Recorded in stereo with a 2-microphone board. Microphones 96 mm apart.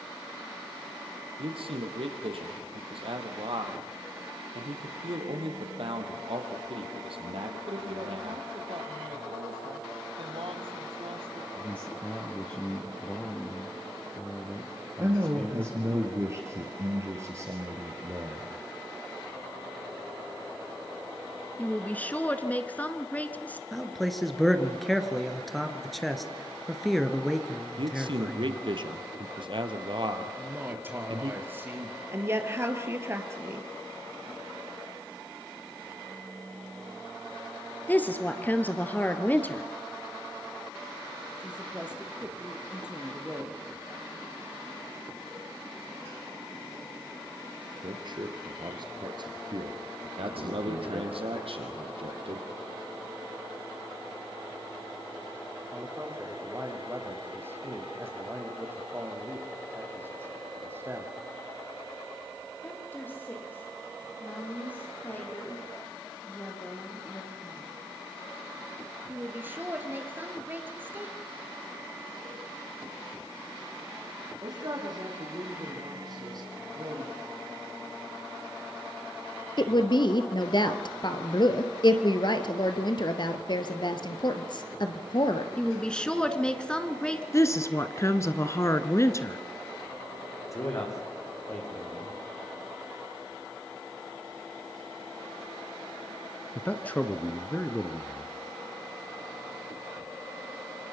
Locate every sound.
1.4 s a man speaking: 70° right (ahead or behind), 3.5 m
7.7 s a woman speaking: 70° right (ahead or behind), 3.5 m
11.6 s a man speaking: 15° left (ahead or behind), 2.5 m
15.0 s a man speaking: 30° right (ahead or behind), 2.5 m
21.6 s a woman speaking: 15° left (ahead or behind), 1.3 m
23.7 s a man speaking: centre (ahead or behind), 1.9 m
27.8 s a man speaking: 60° right (ahead or behind), 2 m
30.4 s a man speaking: 20° right (ahead or behind), 3 m
32.1 s a woman speaking: 25° right (ahead or behind), 2.5 m
37.9 s a woman speaking: 20° left (ahead or behind), 2 m
41.4 s a woman speaking: 10° right (ahead or behind), 3.5 m
47.8 s a man speaking: 50° right (ahead or behind), 2.5 m
50.0 s a man speaking: 75° right (ahead or behind), 4 m
55.7 s a man speaking: 25° right (ahead or behind), 4.5 m
62.6 s a woman speaking: 20° left (ahead or behind), 5 m
69.1 s a woman speaking: 20° right (ahead or behind), 2.5 m
74.4 s a man speaking: 45° right (ahead or behind), 5 m
79.6 s a woman speaking: 50° left (ahead or behind), 1.8 m
85.6 s a woman speaking: 10° left (ahead or behind), 1.7 m
87.3 s a woman speaking: 30° left (ahead or behind), 1.3 m
90.5 s a man speaking: 35° left (ahead or behind), 6.5 m
96.5 s a man speaking: 15° left (ahead or behind), 1.2 m